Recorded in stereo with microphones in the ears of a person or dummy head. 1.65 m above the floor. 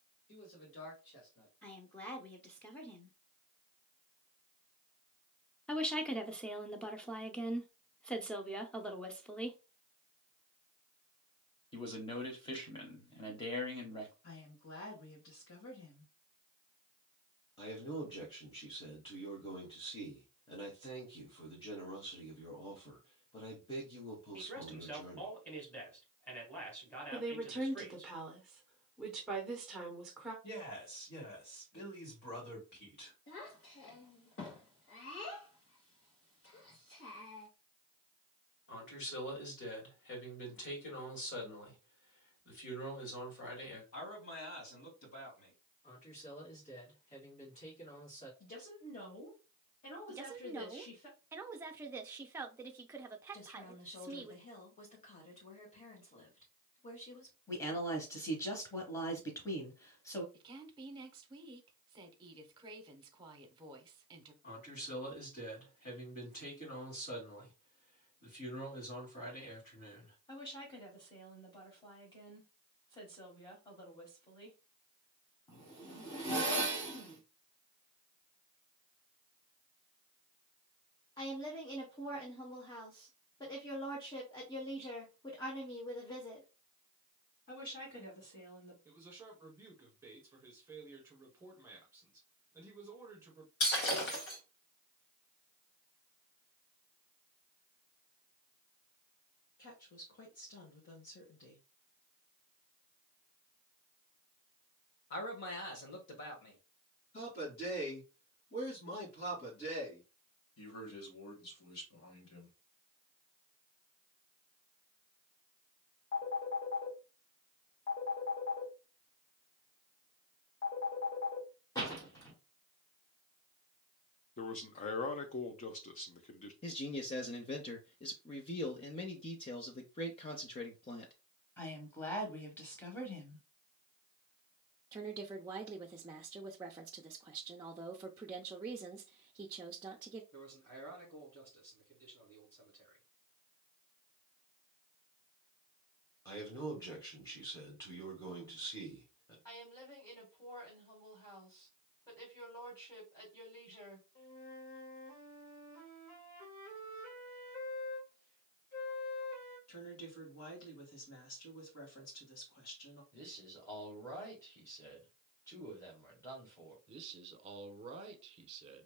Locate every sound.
0.3 s a man speaking: 60° left (ahead or behind), 1.7 m; by 1.5 s 70° left (ahead or behind), 2 m
1.6 s a woman speaking: 20° left (ahead or behind), 0.8 m
5.7 s a woman speaking: 10° left (ahead or behind), 0.7 m
11.7 s a man speaking: 30° left (ahead or behind), 1.3 m
14.2 s a woman speaking: 80° left, 1.5 m
17.6 s a man speaking: 30° left (ahead or behind), 1.1 m
24.3 s a man speaking: 10° left (ahead or behind), 1.6 m
27.1 s a woman speaking: centre (ahead or behind), 0.9 m
30.4 s a man speaking: 50° left (ahead or behind), 2.5 m
33.3 s a child speaking: 65° left (ahead or behind), 1.7 m
38.7 s a man speaking: 70° left (ahead or behind), 1.9 m
43.9 s a man speaking: 85° left, 2 m
45.8 s a man speaking: 40° left (ahead or behind), 2.5 m
48.4 s a woman speaking: 40° left (ahead or behind), 1.9 m
50.1 s a woman speaking: 10° right (ahead or behind), 0.5 m
53.3 s a woman speaking: 40° left (ahead or behind), 2 m
57.5 s a man speaking: 20° left (ahead or behind), 1.0 m
60.3 s a woman speaking: 25° right (ahead or behind), 0.9 m
64.4 s a man speaking: 45° left (ahead or behind), 2.5 m
70.3 s a woman speaking: 25° left (ahead or behind), 1.5 m
75.5 s a zipper: 25° left (ahead or behind), 1.4 m
81.2 s a woman speaking: 25° left (ahead or behind), 0.9 m
87.5 s a woman speaking: 50° left (ahead or behind), 2.5 m
88.8 s a man speaking: 15° right (ahead or behind), 1.5 m
93.6 s breaking glass: 65° left (ahead or behind), 1.5 m
99.6 s a woman speaking: 65° left (ahead or behind), 1.2 m
105.1 s a man speaking: 65° left (ahead or behind), 1.4 m
107.1 s a man speaking: 45° left (ahead or behind), 2.5 m
110.6 s a man speaking: 75° left (ahead or behind), 1.4 m
116.1 s a phone ringing: 35° left (ahead or behind), 1.5 m
121.8 s a door slam: 25° left (ahead or behind), 1.6 m
124.4 s a man speaking: 45° left (ahead or behind), 0.6 m
126.6 s a man speaking: 30° left (ahead or behind), 0.5 m
131.6 s a woman speaking: 15° left (ahead or behind), 1.0 m
134.9 s a woman speaking: 15° right (ahead or behind), 0.5 m
140.3 s a man speaking: 10° left (ahead or behind), 3 m
146.2 s a man speaking: 20° left (ahead or behind), 1.5 m
149.4 s a woman speaking: 20° left (ahead or behind), 2.5 m
154.2 s a flute: 55° left (ahead or behind), 2.0 m
159.7 s a woman speaking: 85° left, 1.8 m
163.1 s a man speaking: 15° left (ahead or behind), 1.8 m
166.9 s a man speaking: 30° right (ahead or behind), 1.0 m